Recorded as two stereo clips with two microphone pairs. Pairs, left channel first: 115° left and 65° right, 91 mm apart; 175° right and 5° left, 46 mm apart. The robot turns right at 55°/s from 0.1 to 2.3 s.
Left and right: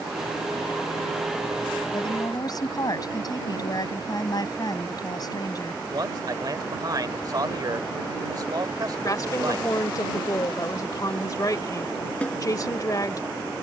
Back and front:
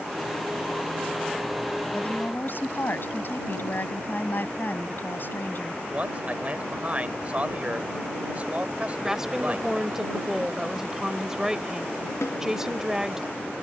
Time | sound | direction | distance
1.9 | a woman speaking | 130° left | ?
5.9 | a man speaking | 45° right | ?
9.0 | a woman speaking | 80° left | ?
12.2 | a snare drum | 170° right | ?